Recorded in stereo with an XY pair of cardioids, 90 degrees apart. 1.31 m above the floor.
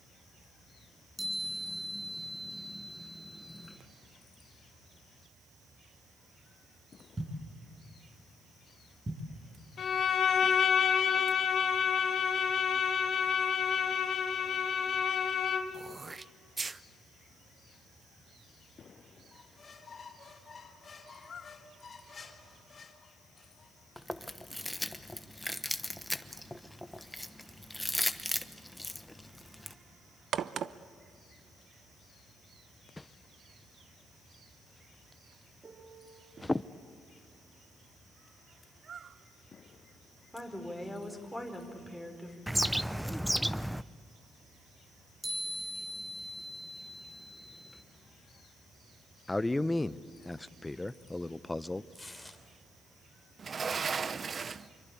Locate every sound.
1.2 s a chime: 5° left, 8.5 m
7.2 s a thud: 20° right, 8 m
9.8 s a violin: 65° left, 3.5 m
15.7 s throat clearing: 25° right, 0.7 m
19.3 s a squeak: 45° left, 3.5 m
24.0 s chewing: 10° left, 1.1 m
30.3 s a crack: 65° right, 0.7 m
33.0 s a whoosh: 15° left, 0.6 m
35.6 s a piano: 30° right, 2 m
40.3 s a woman speaking: straight ahead, 4.5 m
42.5 s a bird: straight ahead, 0.5 m
45.2 s a chime: 15° right, 3.5 m
49.3 s a man speaking: 15° left, 0.7 m
51.9 s tearing paper: 5° left, 3.5 m
53.4 s a sliding door: 40° right, 0.6 m